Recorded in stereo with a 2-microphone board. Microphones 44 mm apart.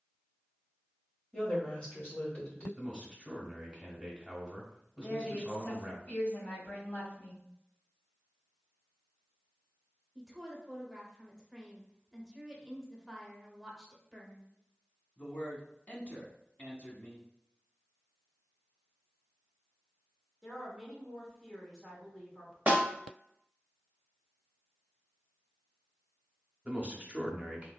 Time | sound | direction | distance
1.3 | a woman speaking | 20° left (ahead or behind) | 1.2 m
2.8 | a man speaking | 15° right (ahead or behind) | 1.1 m
5.0 | a woman speaking | 35° left (ahead or behind) | 1.9 m
10.2 | a woman speaking | 5° right (ahead or behind) | 0.9 m
15.2 | a man speaking | 35° left (ahead or behind) | 1.2 m
20.4 | a woman speaking | 5° left (ahead or behind) | 1.5 m
22.7 | a snare drum | 30° right (ahead or behind) | 0.9 m
26.6 | a man speaking | 25° right (ahead or behind) | 0.8 m